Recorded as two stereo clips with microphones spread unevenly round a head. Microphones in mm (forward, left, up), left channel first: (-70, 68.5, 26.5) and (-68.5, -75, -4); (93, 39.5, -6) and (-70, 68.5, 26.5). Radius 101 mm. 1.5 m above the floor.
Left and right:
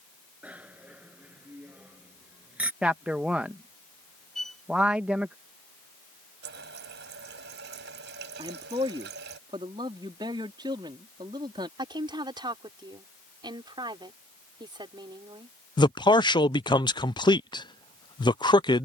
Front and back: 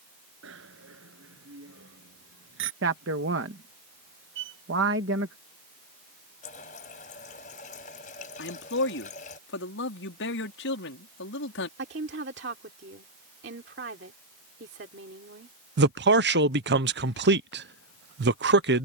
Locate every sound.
0.4 s a bicycle bell: 170° right
2.8 s a man speaking: 175° right
4.3 s a violin: straight behind
6.4 s a running tap: 70° right
8.4 s a man speaking: 15° right
11.8 s a woman speaking: 150° right
15.8 s a man speaking: 150° left